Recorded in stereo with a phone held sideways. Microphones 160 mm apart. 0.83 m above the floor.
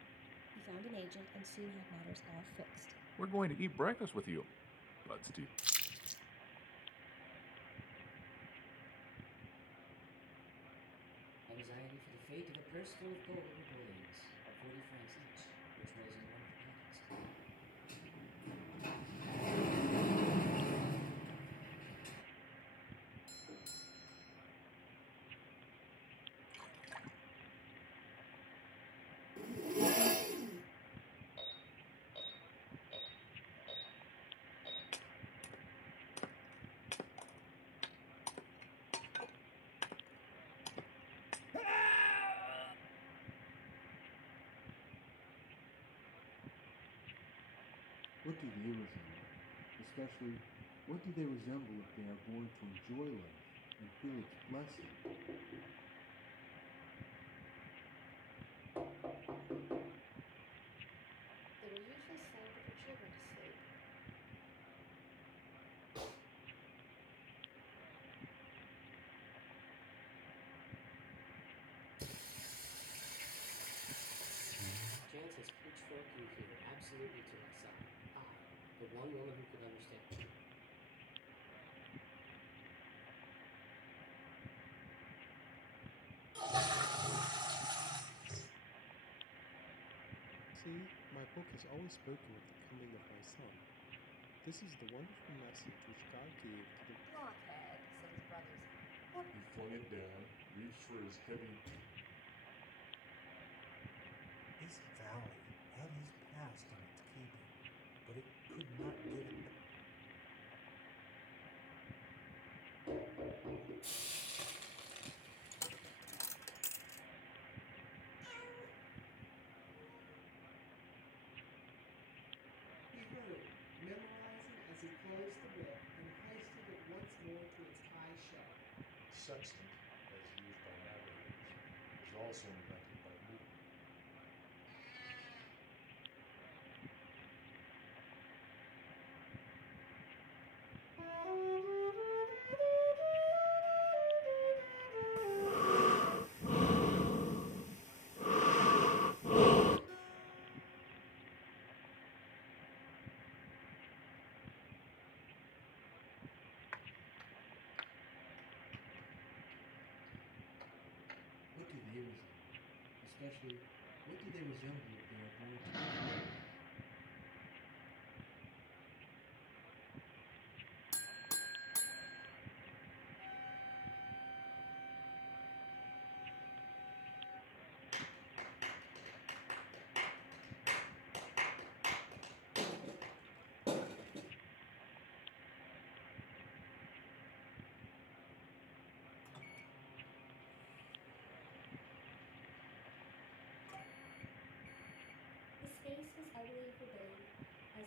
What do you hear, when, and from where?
0.6 s a woman speaking: 45° right (ahead or behind), 1.4 m; by 3.0 s 15° right (ahead or behind), 0.6 m
3.2 s a man speaking: 10° left (ahead or behind), 0.6 m
5.6 s a splash: 5° right (ahead or behind), 0.6 m
11.5 s a man speaking: 85° right, 6 m
17.1 s a sliding door: 60° left (ahead or behind), 1.8 m
23.3 s a doorbell: 65° right (ahead or behind), 3.5 m
26.5 s dripping: 5° right (ahead or behind), 3 m
29.4 s a zipper: 55° right (ahead or behind), 1.4 m
31.4 s an alarm: 45° left (ahead or behind), 4.5 m
34.9 s chopping: 45° left (ahead or behind), 0.7 m
41.5 s a scream: 45° left (ahead or behind), 0.9 m
48.2 s a man speaking: 50° left (ahead or behind), 1.1 m
54.8 s knocking: 10° right (ahead or behind), 0.8 m
61.6 s a woman speaking: 45° right (ahead or behind), 3.5 m
66.0 s a gunshot: 30° right (ahead or behind), 9 m
72.0 s singing: 75° right (ahead or behind), 6 m
75.1 s a man speaking: 80° right, 2 m
80.1 s a thud: 30° right (ahead or behind), 8 m
86.3 s a toilet flushing: 30° right (ahead or behind), 3 m
90.5 s a man speaking: 55° left (ahead or behind), 0.6 m
97.1 s a woman speaking: 20° left (ahead or behind), 3.5 m
99.3 s a man speaking: 70° right (ahead or behind), 3 m
101.7 s a thud: 35° left (ahead or behind), 6 m
104.6 s a man speaking: 20° left (ahead or behind), 3.5 m
108.5 s knocking: 35° right (ahead or behind), 6.5 m
113.8 s frying: 40° left (ahead or behind), 8 m
115.5 s a dropped coin: 15° left (ahead or behind), 0.6 m
118.2 s a cat meowing: centre (ahead or behind), 9.5 m
122.9 s a woman speaking: 70° right (ahead or behind), 6.5 m
129.1 s a man speaking: 20° right (ahead or behind), 4.5 m
134.7 s a cat meowing: 80° left, 4 m
141.0 s a flute: 45° right (ahead or behind), 2.5 m
145.2 s breathing: 50° left (ahead or behind), 0.9 m
149.9 s a guitar: 25° right (ahead or behind), 9 m
156.7 s footsteps: 15° left (ahead or behind), 0.9 m; by 161.2 s 75° right (ahead or behind), 3 m
161.6 s a man speaking: 85° right, 5.5 m
165.6 s a door slam: 25° left (ahead or behind), 1.3 m
170.9 s a buzzer: 20° left (ahead or behind), 2.5 m
173.2 s a flute: 35° right (ahead or behind), 9 m
177.9 s a clap: 50° right (ahead or behind), 8 m
182.6 s a thud: 40° right (ahead or behind), 6 m
189.2 s a microwave: 10° left (ahead or behind), 3 m
195.6 s a woman speaking: 35° left (ahead or behind), 5.5 m